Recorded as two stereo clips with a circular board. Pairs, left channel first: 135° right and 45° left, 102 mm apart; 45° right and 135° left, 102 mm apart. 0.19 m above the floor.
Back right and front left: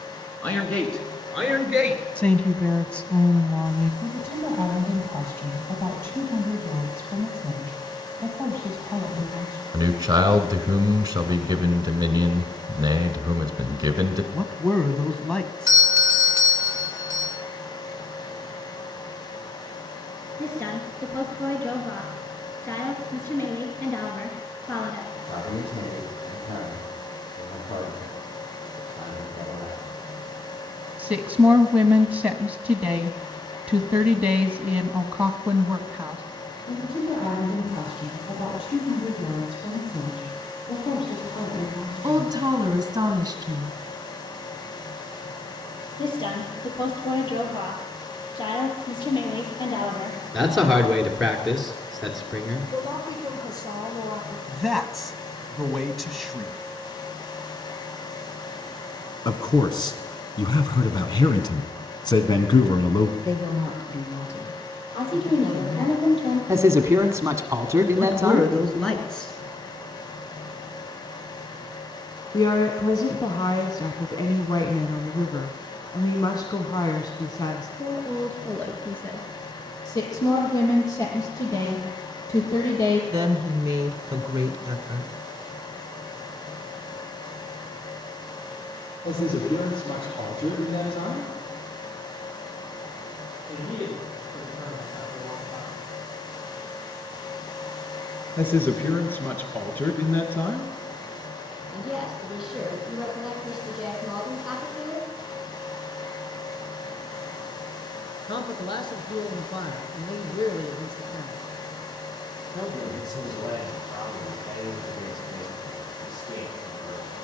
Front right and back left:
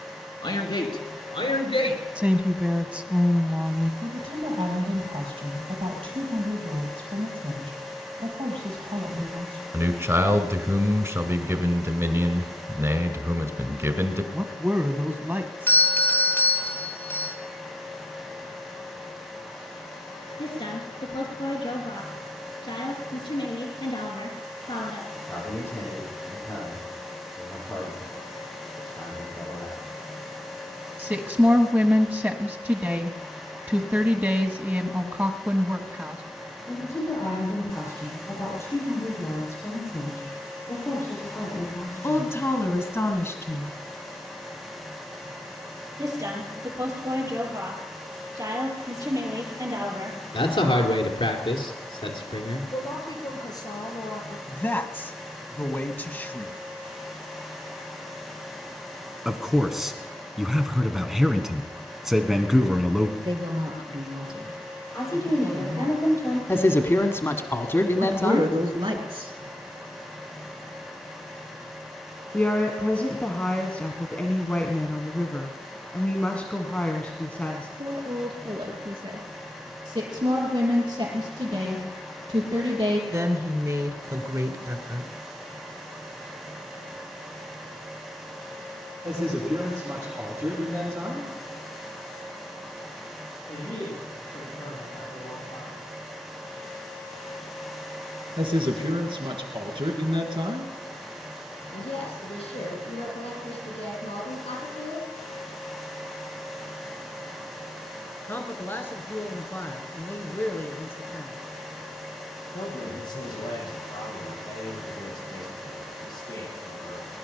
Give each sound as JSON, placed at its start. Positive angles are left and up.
{"t": 0.4, "sound": "a man speaking", "azimuth_deg": -65, "distance_m": 2.5}
{"t": 2.1, "sound": "a woman speaking", "azimuth_deg": 180, "distance_m": 1.0}
{"t": 4.0, "sound": "a woman speaking", "azimuth_deg": 160, "distance_m": 5.0}
{"t": 9.7, "sound": "a man speaking", "azimuth_deg": 80, "distance_m": 1.5}
{"t": 14.3, "sound": "a man speaking", "azimuth_deg": 160, "distance_m": 1.0}
{"t": 15.7, "sound": "a doorbell", "azimuth_deg": 5, "distance_m": 1.8}
{"t": 20.4, "sound": "a woman speaking", "azimuth_deg": -70, "distance_m": 3.5}
{"t": 25.1, "sound": "a man speaking", "azimuth_deg": -115, "distance_m": 9.5}
{"t": 31.0, "sound": "a woman speaking", "azimuth_deg": 95, "distance_m": 1.1}
{"t": 36.7, "sound": "a woman speaking", "azimuth_deg": -105, "distance_m": 6.0}
{"t": 42.0, "sound": "a woman speaking", "azimuth_deg": 0, "distance_m": 1.7}
{"t": 46.0, "sound": "a woman speaking", "azimuth_deg": -170, "distance_m": 5.0}
{"t": 50.3, "sound": "a man speaking", "azimuth_deg": -40, "distance_m": 2.5}
{"t": 52.7, "sound": "a woman speaking", "azimuth_deg": -90, "distance_m": 3.5}
{"t": 54.5, "sound": "a man speaking", "azimuth_deg": -45, "distance_m": 1.1}
{"t": 59.2, "sound": "a man speaking", "azimuth_deg": -140, "distance_m": 1.5}
{"t": 63.2, "sound": "a woman speaking", "azimuth_deg": 165, "distance_m": 4.0}
{"t": 64.9, "sound": "a woman speaking", "azimuth_deg": -105, "distance_m": 7.0}
{"t": 66.5, "sound": "a man speaking", "azimuth_deg": 5, "distance_m": 1.2}
{"t": 68.0, "sound": "a man speaking", "azimuth_deg": 145, "distance_m": 3.0}
{"t": 72.3, "sound": "a woman speaking", "azimuth_deg": -115, "distance_m": 1.3}
{"t": 77.8, "sound": "a woman speaking", "azimuth_deg": 155, "distance_m": 4.0}
{"t": 79.8, "sound": "a woman speaking", "azimuth_deg": 175, "distance_m": 5.0}
{"t": 83.1, "sound": "a woman speaking", "azimuth_deg": 95, "distance_m": 1.6}
{"t": 89.0, "sound": "a man speaking", "azimuth_deg": -160, "distance_m": 9.0}
{"t": 93.5, "sound": "a man speaking", "azimuth_deg": -75, "distance_m": 8.5}
{"t": 98.4, "sound": "a man speaking", "azimuth_deg": 160, "distance_m": 2.5}
{"t": 101.7, "sound": "a woman speaking", "azimuth_deg": -45, "distance_m": 7.0}
{"t": 108.3, "sound": "a man speaking", "azimuth_deg": -110, "distance_m": 2.0}
{"t": 112.5, "sound": "a man speaking", "azimuth_deg": -90, "distance_m": 9.5}